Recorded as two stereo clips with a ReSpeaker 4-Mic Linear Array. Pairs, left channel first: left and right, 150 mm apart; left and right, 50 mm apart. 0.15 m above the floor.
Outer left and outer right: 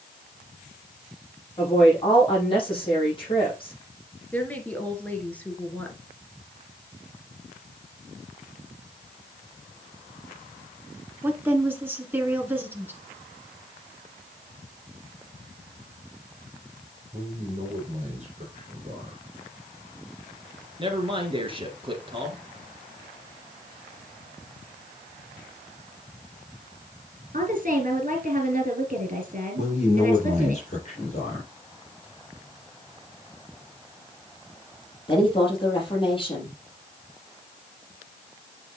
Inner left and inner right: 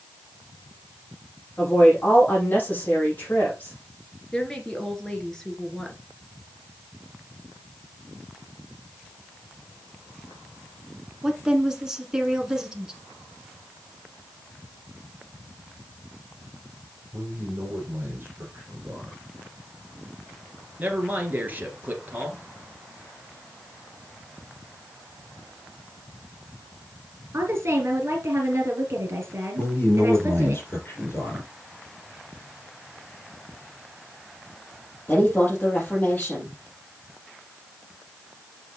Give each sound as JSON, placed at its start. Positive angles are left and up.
{"t": 1.6, "sound": "a woman speaking", "side_deg": 35, "distance_m": 5.5}
{"t": 4.3, "sound": "a woman speaking", "side_deg": 10, "distance_m": 2.0}
{"t": 11.2, "sound": "a woman speaking", "side_deg": -15, "distance_m": 1.8}
{"t": 17.1, "sound": "a man speaking", "side_deg": -45, "distance_m": 4.0}
{"t": 20.8, "sound": "a man speaking", "side_deg": -35, "distance_m": 2.5}
{"t": 27.3, "sound": "a woman speaking", "side_deg": -60, "distance_m": 3.0}
{"t": 29.6, "sound": "a man speaking", "side_deg": 45, "distance_m": 4.5}
{"t": 35.1, "sound": "a woman speaking", "side_deg": 35, "distance_m": 5.0}